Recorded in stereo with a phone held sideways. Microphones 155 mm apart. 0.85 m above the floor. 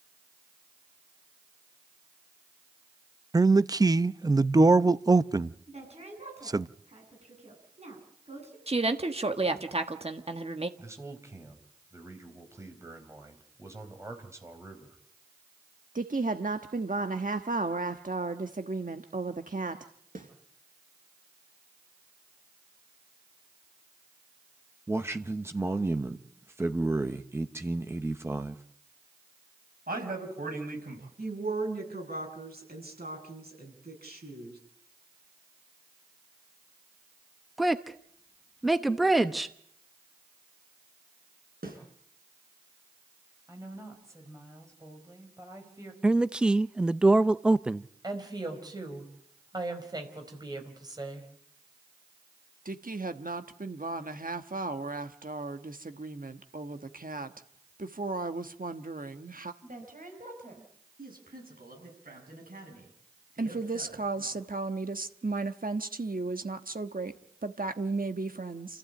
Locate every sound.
3.3 s a man speaking: 25° right (ahead or behind), 0.6 m
5.7 s a woman speaking: 45° right (ahead or behind), 9.5 m
8.7 s a woman speaking: 40° right (ahead or behind), 1.7 m
10.8 s a man speaking: 15° right (ahead or behind), 4 m
15.9 s a woman speaking: 60° right (ahead or behind), 1.2 m
20.1 s a snare drum: 60° right (ahead or behind), 4 m
24.9 s a man speaking: 15° right (ahead or behind), 1.0 m
29.9 s a man speaking: 70° right (ahead or behind), 6 m
31.2 s a woman speaking: 80° right, 7.5 m
37.6 s a woman speaking: centre (ahead or behind), 0.9 m
41.6 s a snare drum: 75° right (ahead or behind), 6.5 m
43.5 s a woman speaking: 20° right (ahead or behind), 5.5 m
46.0 s a man speaking: 5° right (ahead or behind), 0.6 m
48.0 s a woman speaking: 25° right (ahead or behind), 5 m
52.6 s a woman speaking: 65° right (ahead or behind), 1.3 m
59.6 s a woman speaking: 60° right (ahead or behind), 6 m
61.0 s a man speaking: 70° right (ahead or behind), 8 m
63.4 s a woman speaking: 65° right (ahead or behind), 1.2 m